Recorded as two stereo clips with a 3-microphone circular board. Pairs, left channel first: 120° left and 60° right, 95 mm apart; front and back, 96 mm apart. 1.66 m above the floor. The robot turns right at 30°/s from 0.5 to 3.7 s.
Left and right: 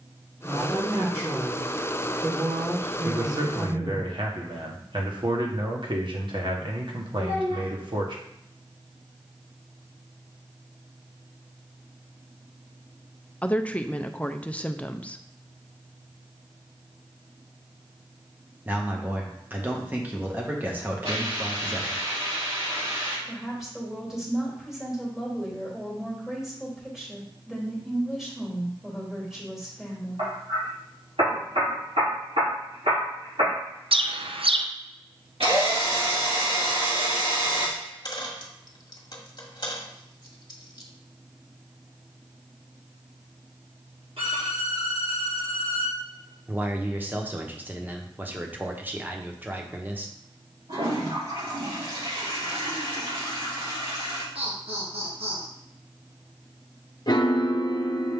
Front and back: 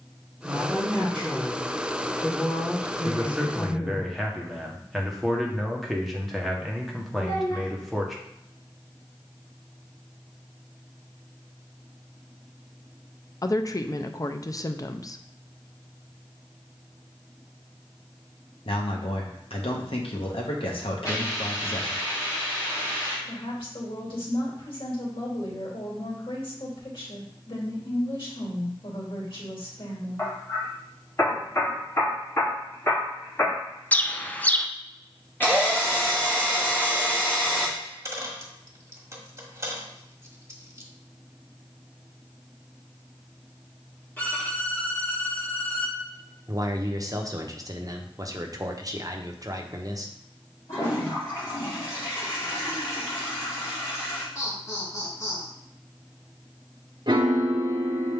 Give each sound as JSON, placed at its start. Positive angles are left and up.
{"t": 0.4, "sound": "a woman speaking", "azimuth_deg": -125, "distance_m": 2.5}
{"t": 3.0, "sound": "a man speaking", "azimuth_deg": -110, "distance_m": 1.3}
{"t": 7.2, "sound": "a child speaking", "azimuth_deg": -40, "distance_m": 2.0}
{"t": 13.4, "sound": "a woman speaking", "azimuth_deg": 45, "distance_m": 0.5}
{"t": 18.6, "sound": "a man speaking", "azimuth_deg": 10, "distance_m": 1.4}
{"t": 21.0, "sound": "a hiss", "azimuth_deg": -50, "distance_m": 3.0}
{"t": 23.3, "sound": "a woman speaking", "azimuth_deg": 25, "distance_m": 2.5}
{"t": 30.2, "sound": "hammering", "azimuth_deg": -60, "distance_m": 3.0}
{"t": 33.9, "sound": "a bird", "azimuth_deg": -75, "distance_m": 0.6}
{"t": 35.4, "sound": "a drill", "azimuth_deg": -70, "distance_m": 3.5}
{"t": 37.8, "sound": "a dropped coin", "azimuth_deg": 135, "distance_m": 1.2}
{"t": 44.2, "sound": "a violin", "azimuth_deg": -75, "distance_m": 1.8}
{"t": 46.5, "sound": "a man speaking", "azimuth_deg": -130, "distance_m": 0.9}
{"t": 50.7, "sound": "a toilet flushing", "azimuth_deg": -55, "distance_m": 3.5}
{"t": 54.4, "sound": "laughter", "azimuth_deg": -55, "distance_m": 1.8}
{"t": 57.1, "sound": "a piano", "azimuth_deg": 155, "distance_m": 0.8}